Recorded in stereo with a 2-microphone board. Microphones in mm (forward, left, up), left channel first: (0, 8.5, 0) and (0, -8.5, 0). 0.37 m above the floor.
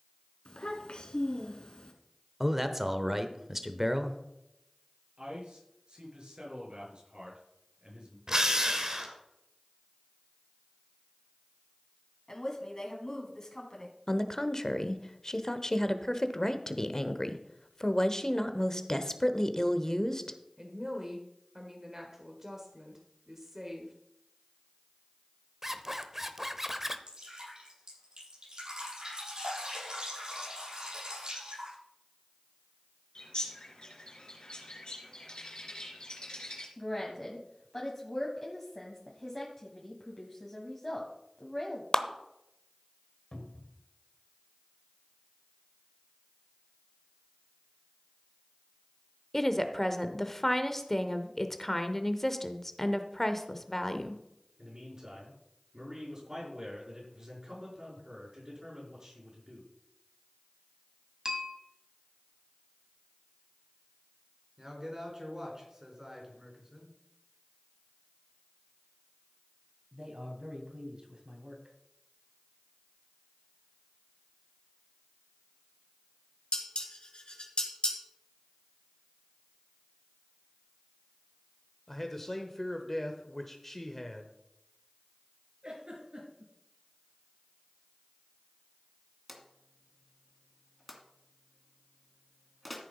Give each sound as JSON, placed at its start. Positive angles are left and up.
{"t": 0.5, "sound": "a child speaking", "side_deg": 65, "distance_m": 3.0}
{"t": 2.4, "sound": "a man speaking", "side_deg": -15, "distance_m": 0.9}
{"t": 5.2, "sound": "a man speaking", "side_deg": -65, "distance_m": 6.0}
{"t": 8.3, "sound": "a drill", "side_deg": -35, "distance_m": 1.7}
{"t": 12.3, "sound": "a woman speaking", "side_deg": 40, "distance_m": 3.0}
{"t": 14.1, "sound": "a woman speaking", "side_deg": 35, "distance_m": 0.9}
{"t": 20.6, "sound": "a woman speaking", "side_deg": -25, "distance_m": 1.6}
{"t": 25.6, "sound": "a zipper", "side_deg": -25, "distance_m": 0.9}
{"t": 27.1, "sound": "dripping", "side_deg": -50, "distance_m": 8.0}
{"t": 33.1, "sound": "a bird", "side_deg": 55, "distance_m": 3.0}
{"t": 36.8, "sound": "a woman speaking", "side_deg": 20, "distance_m": 1.9}
{"t": 41.9, "sound": "a clap", "side_deg": 25, "distance_m": 1.0}
{"t": 43.3, "sound": "a cupboard door", "side_deg": 40, "distance_m": 2.0}
{"t": 49.3, "sound": "a woman speaking", "side_deg": 20, "distance_m": 0.9}
{"t": 54.6, "sound": "a man speaking", "side_deg": -35, "distance_m": 5.5}
{"t": 61.2, "sound": "a bell", "side_deg": -35, "distance_m": 1.6}
{"t": 64.6, "sound": "a man speaking", "side_deg": -25, "distance_m": 5.0}
{"t": 69.9, "sound": "a man speaking", "side_deg": -65, "distance_m": 3.0}
{"t": 76.5, "sound": "dishes clattering", "side_deg": 75, "distance_m": 3.5}
{"t": 81.9, "sound": "a man speaking", "side_deg": 15, "distance_m": 1.1}
{"t": 85.6, "sound": "a giggle", "side_deg": -65, "distance_m": 4.0}
{"t": 89.3, "sound": "a drawer", "side_deg": 0, "distance_m": 2.5}